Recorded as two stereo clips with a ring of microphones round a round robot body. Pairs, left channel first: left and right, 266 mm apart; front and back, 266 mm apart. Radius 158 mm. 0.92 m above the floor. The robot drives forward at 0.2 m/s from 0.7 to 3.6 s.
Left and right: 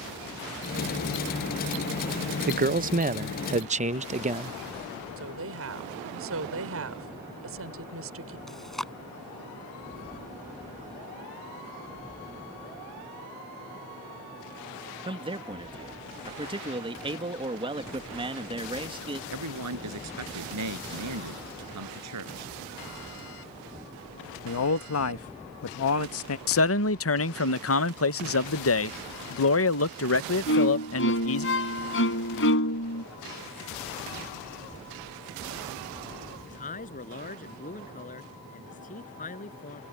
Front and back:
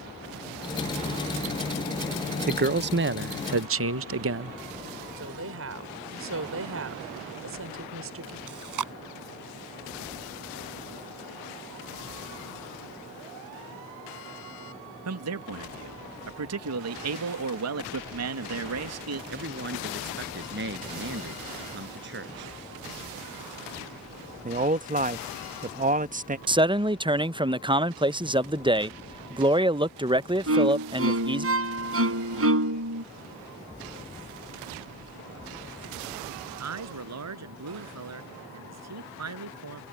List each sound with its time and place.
2.5 s a man speaking: 135° right; by 4.6 s 150° right
5.2 s a woman speaking: 135° right
8.5 s chewing: straight behind
15.1 s a man speaking: 160° right
19.3 s a man speaking: 125° right
24.4 s a man speaking: 120° left
26.5 s a man speaking: 110° left
30.5 s a violin: 140° left
36.5 s a man speaking: 155° left